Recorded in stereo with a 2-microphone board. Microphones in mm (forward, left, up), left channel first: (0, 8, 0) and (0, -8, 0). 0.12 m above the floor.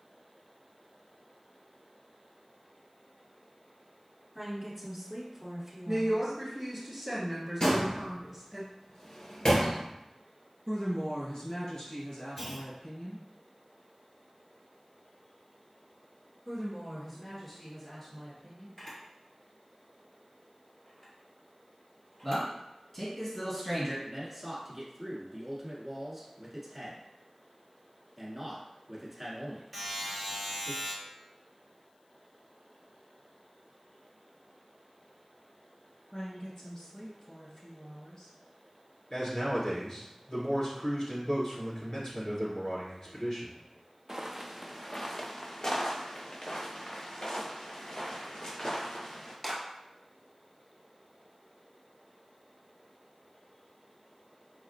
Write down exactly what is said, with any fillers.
Try and get some sleep for a few New hours. New York refused to send members to Congress. And furthermore, His Majesty has asked my opinion. Furthermore, His Majesty has asked my opinion. Well, take this little stranger. Then it sought to get through the ultimate walls with its head, and not with its head only. It's Try and get some sleep for a few hours. As nowadays, the Moors cruised in boats from the commencement of their marauding expedition.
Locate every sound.
4.3 s a woman speaking: 5° left (ahead or behind), 1.5 m; by 6.4 s 30° right (ahead or behind), 1.5 m
5.9 s a woman speaking: centre (ahead or behind), 1.4 m
7.6 s a door slam: 55° left (ahead or behind), 1.3 m
10.7 s a woman speaking: 50° left (ahead or behind), 1.9 m
12.4 s a clunk: 25° right (ahead or behind), 0.9 m
16.4 s a woman speaking: 15° left (ahead or behind), 1.6 m
18.8 s a camera shutter: 40° left (ahead or behind), 1.9 m
22.2 s a man speaking: 15° left (ahead or behind), 1.5 m
24.0 s a man speaking: 10° right (ahead or behind), 1.1 m
29.7 s a buzzer: 5° left (ahead or behind), 1.7 m
36.1 s a woman speaking: 40° left (ahead or behind), 1.9 m
39.1 s a man speaking: 35° left (ahead or behind), 1.9 m
44.1 s footsteps: 35° right (ahead or behind), 0.6 m; by 49.3 s 65° left (ahead or behind), 3 m
49.4 s a clap: 15° left (ahead or behind), 1.3 m